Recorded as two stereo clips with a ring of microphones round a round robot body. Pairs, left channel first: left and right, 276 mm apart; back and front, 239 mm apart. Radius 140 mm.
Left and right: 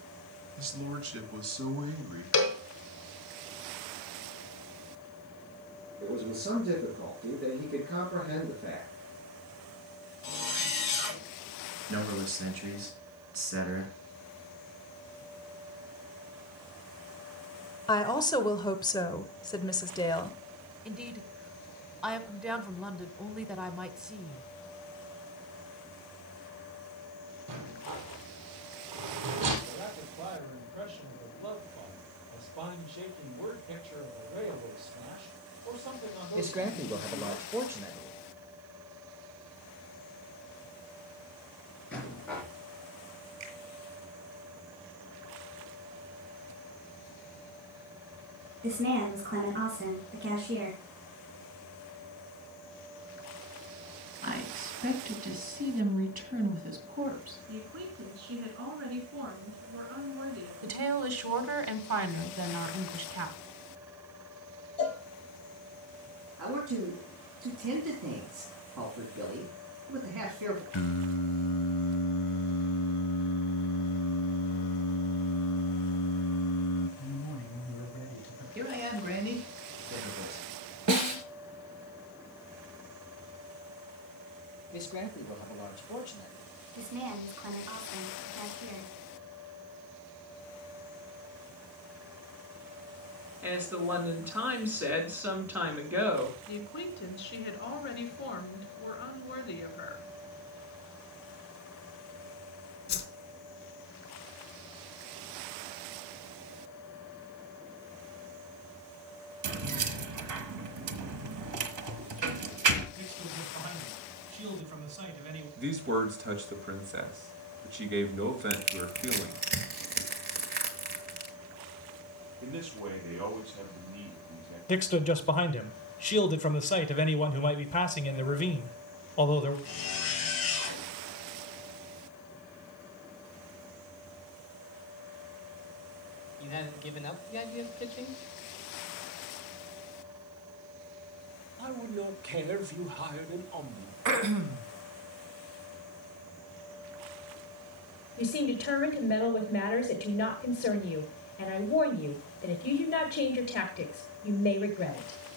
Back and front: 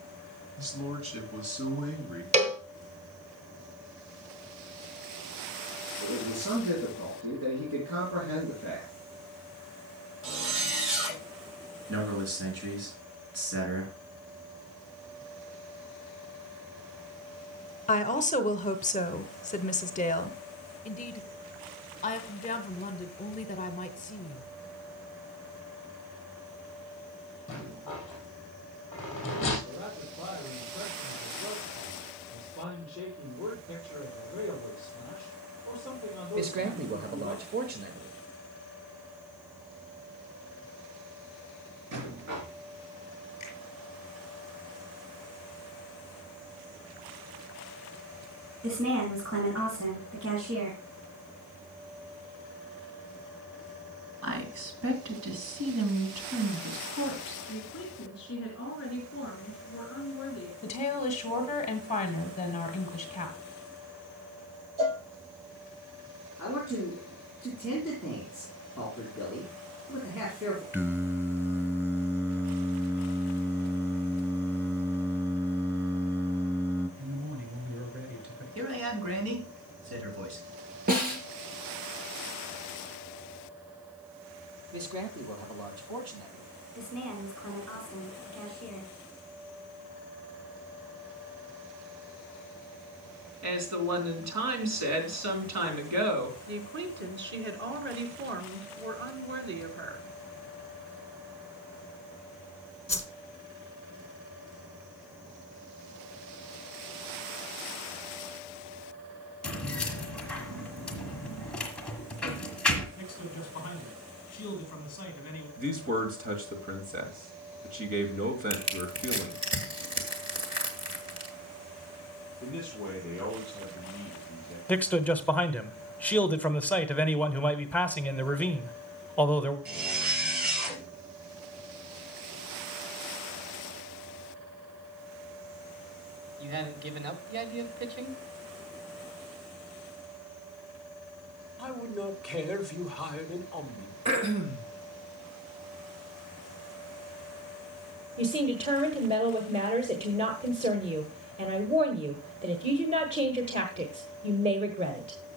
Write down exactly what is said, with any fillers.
His lordship was so angry. It was with some difficulty that he could comprehend the fact. Numberless centuries, et cetera. I also will hope so, said Missus Dale. Indeed, I have come down from London only that I might see you. Shaking word picture of a railway smash or something on Miss Grantley will have a large fortune, I believe. This man was Clement Austin, the cashier. I expected to see them return with his corpse. The acquaintance she had already formed were unworthy. The tail is shorter and finer than our English cow. I want to, to tend to things, faltered Billy, with a half fearful. Here I am, Granny, said her voice. Miss Grantley will have a large fortune. This man was Clement Austin, the cashier. As the London Times said some time ago, the acquaintance she had already formed were unworthy of her. Shielded from the sight of any. These words touched the princess, but she gave no vent to her feelings. In this way, they always had the need of these. Dick stood just behind him, shielded from the sight of anyone who might be passing in the ravine, although there. You haven't given up the idea of pitching? I would not care if you hired an omni. You seem determined to meddle with matters that do not concern you, and I warn you that if you do not change your tactics, you may regret it.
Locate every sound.
0.6 s a man speaking: 70° right, 1.3 m; by 2.2 s 55° right, 3 m
2.3 s a cowbell: 60° left, 1.9 m
6.0 s a man speaking: 30° right, 4 m
10.2 s a zipper: 35° left, 6.5 m
11.9 s a man speaking: 50° right, 3.5 m
17.9 s a woman speaking: 155° left, 0.9 m
20.9 s a woman speaking: 175° right, 1.2 m
27.5 s a rattle: 110° right, 4 m
29.6 s a man speaking: 75° right, 7.5 m
36.4 s a man speaking: 15° right, 1.0 m
41.9 s a rattle: 5° left, 4 m
43.4 s a finger snap: 120° right, 7 m
48.6 s a woman speaking: 40° right, 4 m
54.2 s a woman speaking: 30° right, 3 m
57.5 s a woman speaking: 125° right, 4.5 m
60.6 s a woman speaking: 120° right, 1.9 m
64.8 s a cowbell: 20° left, 5.5 m
66.4 s a man speaking: 85° right, 3.5 m
70.7 s singing: 80° left, 1.4 m
77.0 s a man speaking: 40° left, 5.5 m
78.5 s a man speaking: 35° right, 4.5 m
80.9 s a snare drum: 60° right, 2.5 m
84.7 s a man speaking: 15° left, 7 m
86.8 s a woman speaking: 90° right, 3.5 m
93.4 s a woman speaking: 5° right, 4 m
96.5 s a woman speaking: 40° left, 3 m
102.9 s a whoosh: 110° left, 1.2 m
109.4 s keys jangling: 95° right, 1.3 m
113.0 s a man speaking: 120° right, 3 m
115.6 s a man speaking: 50° right, 2.0 m
118.5 s crushing: 60° right, 1.7 m
122.4 s a man speaking: 90° right, 7.5 m
124.7 s a man speaking: 105° left, 1.1 m
129.7 s a zipper: 50° left, 3.5 m
136.4 s a man speaking: 30° left, 2.0 m
141.6 s a man speaking: 90° right, 1.3 m
144.1 s throat clearing: 70° right, 1.2 m
148.2 s a woman speaking: 50° left, 1.5 m